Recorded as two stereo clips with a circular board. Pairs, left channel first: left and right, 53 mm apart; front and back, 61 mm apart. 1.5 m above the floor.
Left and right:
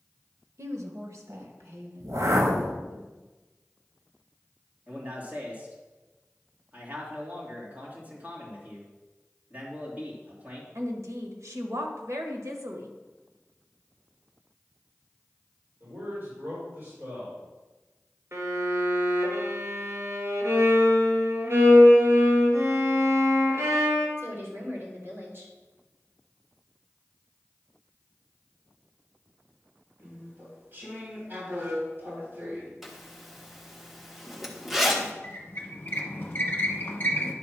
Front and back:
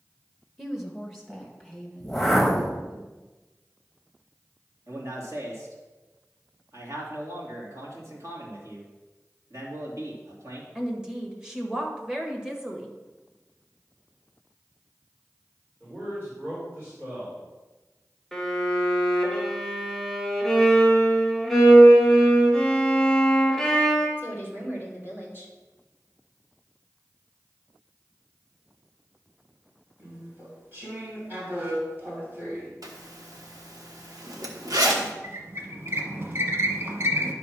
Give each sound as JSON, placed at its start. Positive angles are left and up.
{"t": 0.6, "sound": "a woman speaking", "azimuth_deg": -90, "distance_m": 0.9}
{"t": 2.0, "sound": "a whoosh", "azimuth_deg": -90, "distance_m": 1.2}
{"t": 4.9, "sound": "a man speaking", "azimuth_deg": -150, "distance_m": 2.5}
{"t": 10.8, "sound": "a woman speaking", "azimuth_deg": -100, "distance_m": 1.5}
{"t": 15.8, "sound": "a man speaking", "azimuth_deg": -125, "distance_m": 4.0}
{"t": 18.3, "sound": "a violin", "azimuth_deg": -90, "distance_m": 2.5}
{"t": 24.2, "sound": "a woman speaking", "azimuth_deg": -125, "distance_m": 3.0}
{"t": 30.0, "sound": "chewing", "azimuth_deg": -130, "distance_m": 3.0}
{"t": 32.8, "sound": "a zipper", "azimuth_deg": -175, "distance_m": 1.3}
{"t": 35.2, "sound": "a squeak", "azimuth_deg": 135, "distance_m": 1.1}